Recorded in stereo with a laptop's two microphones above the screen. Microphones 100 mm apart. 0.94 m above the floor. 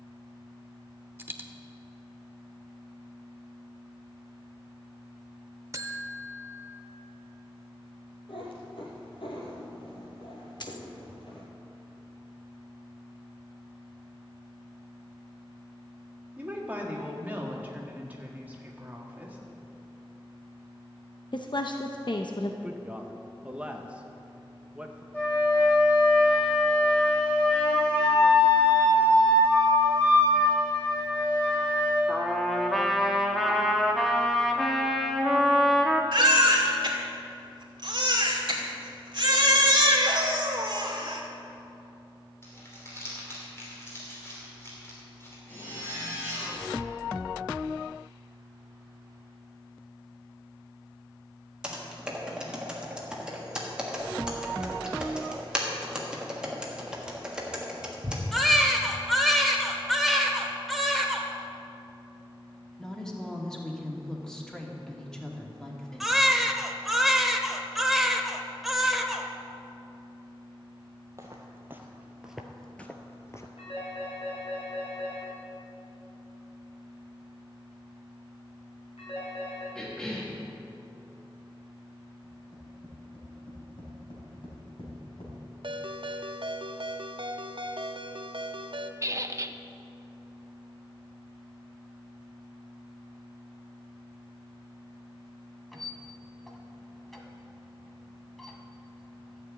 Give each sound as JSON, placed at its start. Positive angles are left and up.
{"t": 1.2, "sound": "a dropped coin", "side_deg": -25, "distance_m": 1.0}
{"t": 5.7, "sound": "a buzzer", "side_deg": -35, "distance_m": 0.7}
{"t": 8.3, "sound": "a cat meowing", "side_deg": 65, "distance_m": 3.0}
{"t": 10.6, "sound": "a dropped coin", "side_deg": 55, "distance_m": 0.8}
{"t": 16.4, "sound": "a woman speaking", "side_deg": -20, "distance_m": 1.5}
{"t": 21.3, "sound": "a woman speaking", "side_deg": 55, "distance_m": 0.6}
{"t": 22.6, "sound": "a man speaking", "side_deg": -10, "distance_m": 1.1}
{"t": 25.1, "sound": "a flute", "side_deg": 15, "distance_m": 5.5}
{"t": 32.1, "sound": "a trumpet", "side_deg": 0, "distance_m": 1.5}
{"t": 36.1, "sound": "a baby crying", "side_deg": -55, "distance_m": 2.0}
{"t": 42.4, "sound": "crumpling", "side_deg": 25, "distance_m": 2.5}
{"t": 45.5, "sound": "a zipper", "side_deg": 25, "distance_m": 4.5}
{"t": 51.6, "sound": "typing on a keyboard", "side_deg": -10, "distance_m": 1.4}
{"t": 58.3, "sound": "a baby crying", "side_deg": 0, "distance_m": 1.7}
{"t": 62.8, "sound": "a woman speaking", "side_deg": 5, "distance_m": 2.5}
{"t": 66.0, "sound": "a baby crying", "side_deg": 0, "distance_m": 1.2}
{"t": 71.2, "sound": "footsteps", "side_deg": -30, "distance_m": 1.5}
{"t": 73.6, "sound": "a phone ringing", "side_deg": 85, "distance_m": 3.5}
{"t": 79.8, "sound": "a cough", "side_deg": 5, "distance_m": 1.3}
{"t": 82.2, "sound": "tapping", "side_deg": 60, "distance_m": 4.0}
{"t": 85.6, "sound": "a ringtone", "side_deg": -65, "distance_m": 0.6}
{"t": 89.0, "sound": "a squeak", "side_deg": -35, "distance_m": 0.6}
{"t": 95.7, "sound": "a squeak", "side_deg": 0, "distance_m": 1.3}